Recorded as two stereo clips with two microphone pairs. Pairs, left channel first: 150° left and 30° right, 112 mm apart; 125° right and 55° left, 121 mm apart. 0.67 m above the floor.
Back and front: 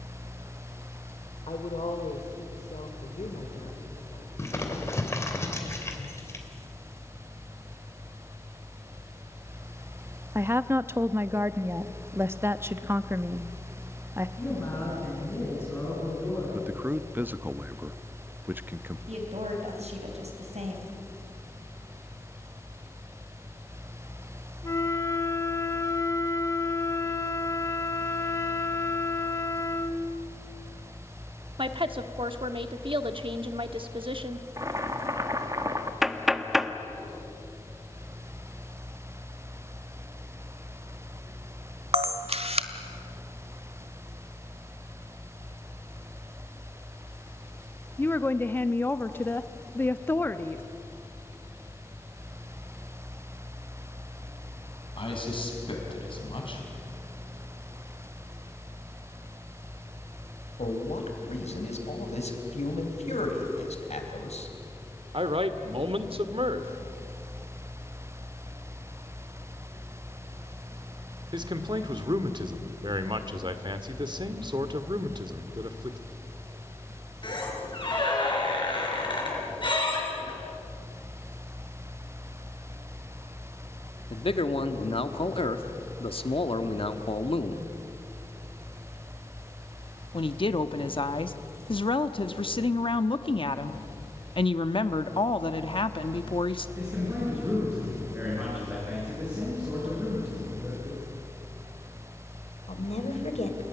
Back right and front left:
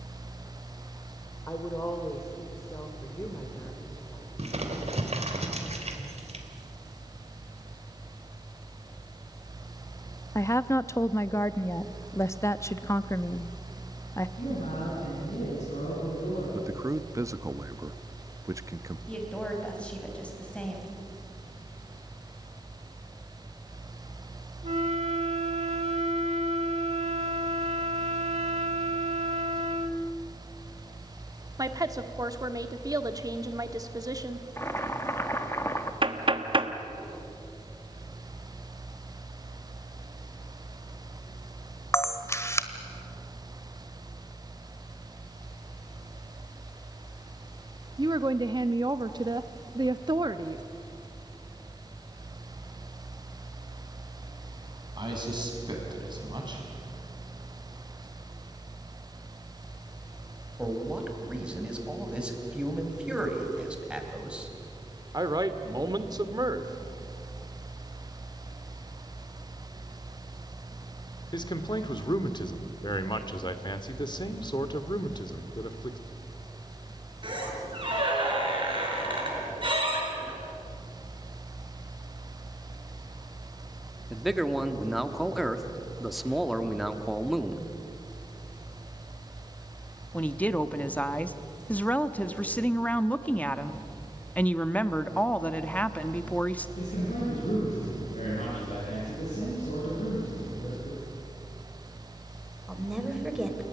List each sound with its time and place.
1.5 s a woman speaking: 165° left, 2 m
4.4 s crumpling: 80° left, 2.5 m
10.3 s a woman speaking: 80° right, 0.6 m
14.4 s a man speaking: 145° right, 7.5 m
16.5 s a man speaking: 20° left, 0.6 m
19.1 s a woman speaking: 45° right, 3.5 m
24.6 s a flute: 85° left, 0.9 m
31.6 s a woman speaking: straight ahead, 1.3 m
34.6 s boiling: 70° right, 1.4 m
36.0 s knocking: 55° left, 1.1 m
41.9 s a camera shutter: 60° right, 1.3 m
48.0 s a woman speaking: 85° left, 0.6 m
55.0 s a man speaking: 105° left, 5 m
60.6 s a man speaking: 135° left, 3.5 m
65.1 s a man speaking: straight ahead, 1.5 m
71.3 s a man speaking: 75° right, 1.5 m
77.2 s a squeak: 100° left, 4.5 m
84.1 s a man speaking: 145° left, 1.3 m
90.1 s a woman speaking: 160° left, 1.0 m
96.8 s a man speaking: 105° right, 8 m
102.7 s a woman speaking: 140° left, 3 m